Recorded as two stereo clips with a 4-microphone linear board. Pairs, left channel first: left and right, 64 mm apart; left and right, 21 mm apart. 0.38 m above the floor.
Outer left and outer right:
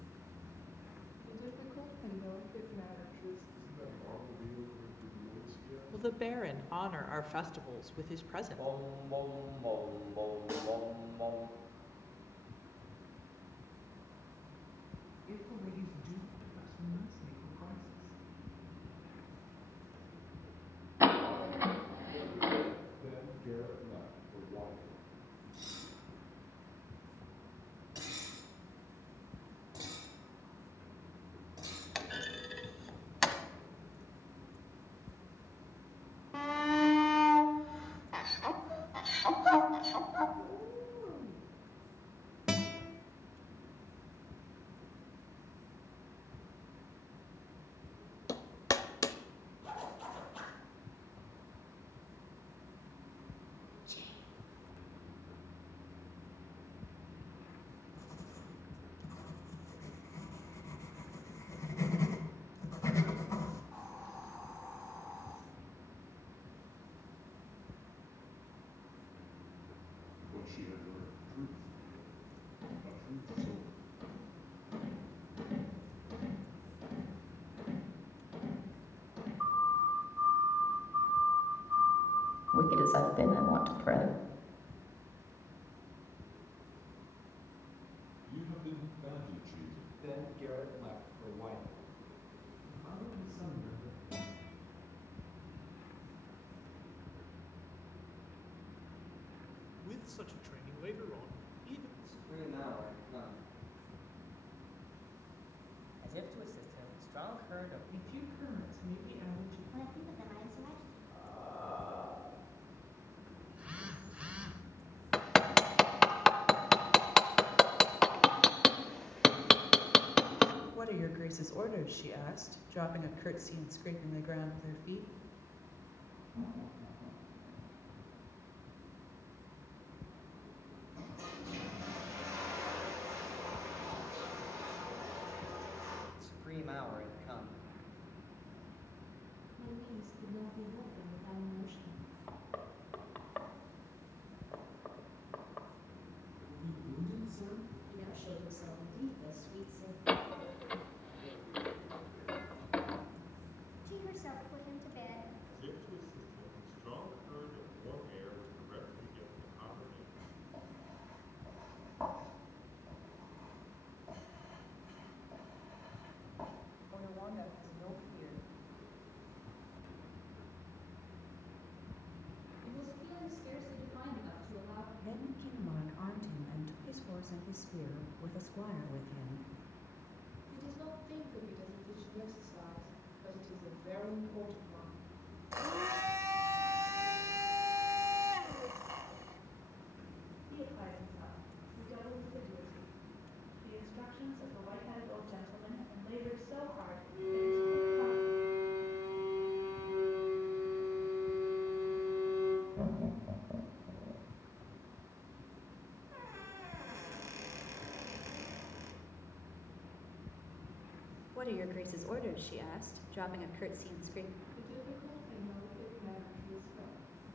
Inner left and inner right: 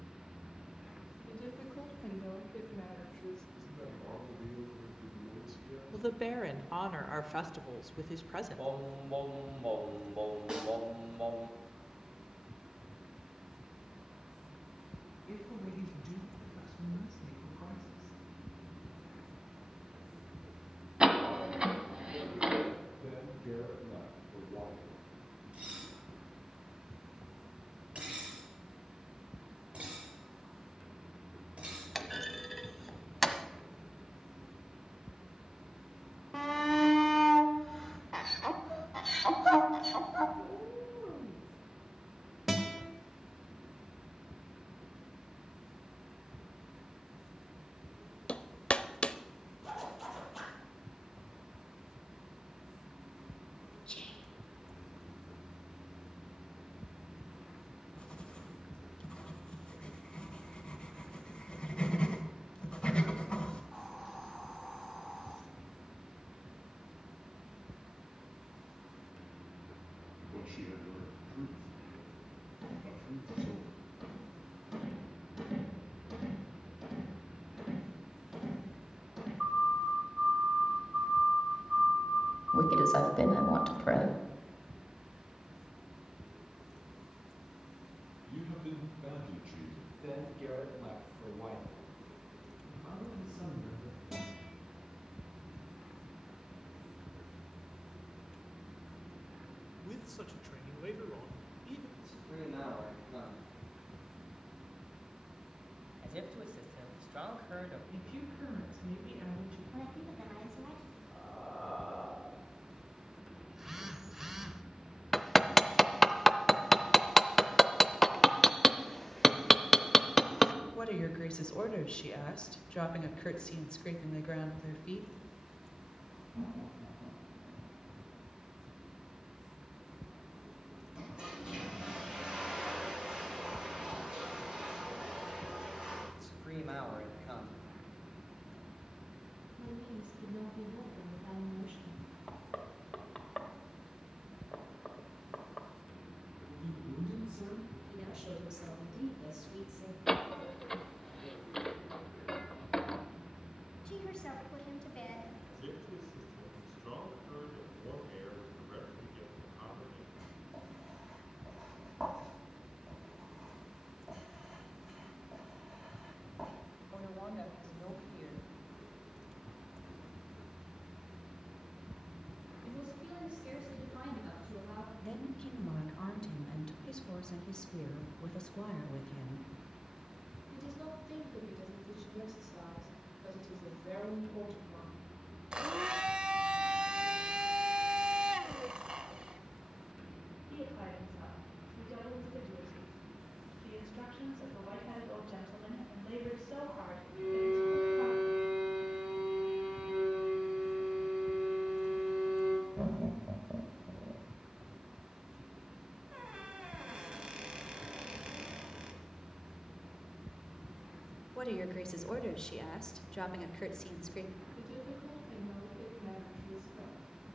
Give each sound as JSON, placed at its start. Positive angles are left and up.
{"t": 1.1, "sound": "a woman speaking", "side_deg": 60, "distance_m": 2.5}
{"t": 3.5, "sound": "a man speaking", "side_deg": -20, "distance_m": 4.5}
{"t": 5.9, "sound": "a woman speaking", "side_deg": -5, "distance_m": 0.8}
{"t": 8.6, "sound": "singing", "side_deg": -55, "distance_m": 1.7}
{"t": 10.5, "sound": "a snare drum", "side_deg": -45, "distance_m": 3.0}
{"t": 15.3, "sound": "a woman speaking", "side_deg": -5, "distance_m": 3.0}
{"t": 21.0, "sound": "a door slam", "side_deg": -45, "distance_m": 1.8}
{"t": 23.0, "sound": "a man speaking", "side_deg": -5, "distance_m": 7.0}
{"t": 25.5, "sound": "dishes clattering", "side_deg": -85, "distance_m": 6.0}
{"t": 31.9, "sound": "a clunk", "side_deg": 5, "distance_m": 1.0}
{"t": 36.3, "sound": "a shout", "side_deg": 5, "distance_m": 1.4}
{"t": 40.4, "sound": "a cat meowing", "side_deg": -15, "distance_m": 4.0}
{"t": 42.5, "sound": "a guitar", "side_deg": -10, "distance_m": 1.6}
{"t": 48.3, "sound": "hammering", "side_deg": 60, "distance_m": 0.6}
{"t": 49.6, "sound": "a zipper", "side_deg": -15, "distance_m": 4.5}
{"t": 53.9, "sound": "whispering", "side_deg": 45, "distance_m": 2.5}
{"t": 58.0, "sound": "writing", "side_deg": 50, "distance_m": 1.9}
{"t": 63.7, "sound": "a hiss", "side_deg": -15, "distance_m": 9.5}
{"t": 70.2, "sound": "a man speaking", "side_deg": -55, "distance_m": 8.5}
{"t": 72.6, "sound": "a rattle", "side_deg": -15, "distance_m": 6.0}
{"t": 79.4, "sound": "a siren", "side_deg": -30, "distance_m": 4.5}
{"t": 82.5, "sound": "a woman speaking", "side_deg": 30, "distance_m": 2.5}
{"t": 88.2, "sound": "a man speaking", "side_deg": -60, "distance_m": 7.0}
{"t": 90.0, "sound": "a man speaking", "side_deg": -15, "distance_m": 4.5}
{"t": 92.7, "sound": "a man speaking", "side_deg": -25, "distance_m": 4.5}
{"t": 94.1, "sound": "a guitar", "side_deg": -20, "distance_m": 9.0}
{"t": 99.8, "sound": "a man speaking", "side_deg": 0, "distance_m": 1.2}
{"t": 102.0, "sound": "a man speaking", "side_deg": -35, "distance_m": 9.0}
{"t": 106.0, "sound": "a man speaking", "side_deg": -60, "distance_m": 1.8}
{"t": 107.9, "sound": "a woman speaking", "side_deg": -60, "distance_m": 6.0}
{"t": 109.7, "sound": "a woman speaking", "side_deg": -25, "distance_m": 2.5}
{"t": 111.1, "sound": "breathing", "side_deg": 15, "distance_m": 3.0}
{"t": 113.5, "sound": "a phone buzzing", "side_deg": -20, "distance_m": 1.0}
{"t": 115.1, "sound": "hammering", "side_deg": 10, "distance_m": 0.6}
{"t": 120.8, "sound": "a woman speaking", "side_deg": 45, "distance_m": 1.6}
{"t": 126.3, "sound": "laughter", "side_deg": -55, "distance_m": 7.0}
{"t": 131.0, "sound": "a toilet flushing", "side_deg": -50, "distance_m": 4.5}
{"t": 136.2, "sound": "a man speaking", "side_deg": 0, "distance_m": 2.5}
{"t": 139.6, "sound": "a woman speaking", "side_deg": -75, "distance_m": 5.0}
{"t": 142.3, "sound": "knocking", "side_deg": 25, "distance_m": 1.6}
{"t": 146.5, "sound": "a man speaking", "side_deg": -60, "distance_m": 5.0}
{"t": 147.9, "sound": "a woman speaking", "side_deg": -35, "distance_m": 5.5}
{"t": 150.1, "sound": "a door slam", "side_deg": 20, "distance_m": 0.8}
{"t": 153.8, "sound": "a woman speaking", "side_deg": 40, "distance_m": 3.0}
{"t": 155.5, "sound": "a man speaking", "side_deg": -5, "distance_m": 6.0}
{"t": 160.2, "sound": "writing", "side_deg": -20, "distance_m": 7.5}
{"t": 166.9, "sound": "a woman speaking", "side_deg": 45, "distance_m": 2.0}
{"t": 172.6, "sound": "a woman speaking", "side_deg": -75, "distance_m": 5.0}
{"t": 175.0, "sound": "a woman speaking", "side_deg": 40, "distance_m": 1.7}
{"t": 180.5, "sound": "a woman speaking", "side_deg": -20, "distance_m": 7.0}
{"t": 185.5, "sound": "a blender", "side_deg": -50, "distance_m": 0.7}
{"t": 190.5, "sound": "a woman speaking", "side_deg": -45, "distance_m": 10.0}
{"t": 197.1, "sound": "a violin", "side_deg": -55, "distance_m": 4.5}
{"t": 202.8, "sound": "laughter", "side_deg": -25, "distance_m": 1.1}
{"t": 206.1, "sound": "a squeak", "side_deg": -50, "distance_m": 1.8}
{"t": 211.3, "sound": "a woman speaking", "side_deg": 30, "distance_m": 1.3}
{"t": 214.4, "sound": "a woman speaking", "side_deg": -25, "distance_m": 4.5}